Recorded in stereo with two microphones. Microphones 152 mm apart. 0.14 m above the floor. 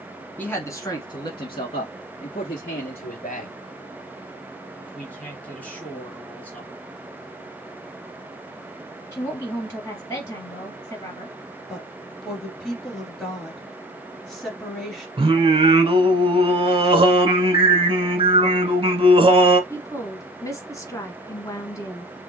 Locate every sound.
0.4 s a man speaking: 10° left (ahead or behind), 1.0 m; by 3.5 s 55° left (ahead or behind), 2 m
4.8 s a man speaking: 10° left (ahead or behind), 1.9 m
9.1 s a woman speaking: 15° left (ahead or behind), 2.5 m
11.7 s a woman speaking: centre (ahead or behind), 2.5 m
15.2 s singing: 35° right (ahead or behind), 0.8 m
19.7 s a woman speaking: 20° left (ahead or behind), 1.2 m